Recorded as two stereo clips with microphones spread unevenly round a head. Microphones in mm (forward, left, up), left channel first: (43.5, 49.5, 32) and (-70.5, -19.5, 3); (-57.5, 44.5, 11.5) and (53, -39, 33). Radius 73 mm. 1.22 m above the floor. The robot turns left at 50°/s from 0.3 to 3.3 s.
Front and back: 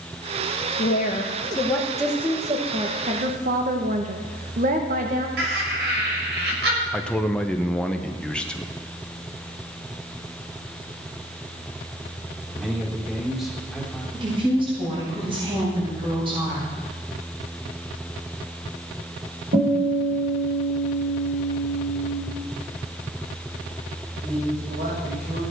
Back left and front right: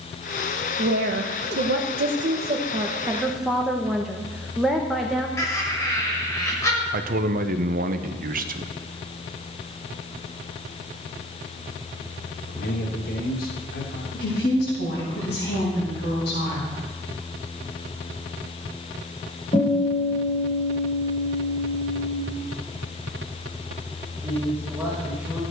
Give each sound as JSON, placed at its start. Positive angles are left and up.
{"t": 0.8, "sound": "a woman speaking", "azimuth_deg": 0, "distance_m": 1.4}
{"t": 5.4, "sound": "laughter", "azimuth_deg": -145, "distance_m": 6.0}
{"t": 6.9, "sound": "a man speaking", "azimuth_deg": -60, "distance_m": 1.1}
{"t": 12.5, "sound": "a man speaking", "azimuth_deg": 120, "distance_m": 3.0}
{"t": 14.1, "sound": "a woman speaking", "azimuth_deg": 155, "distance_m": 6.5}
{"t": 19.5, "sound": "a guitar", "azimuth_deg": -165, "distance_m": 5.5}
{"t": 24.2, "sound": "a man speaking", "azimuth_deg": -115, "distance_m": 6.0}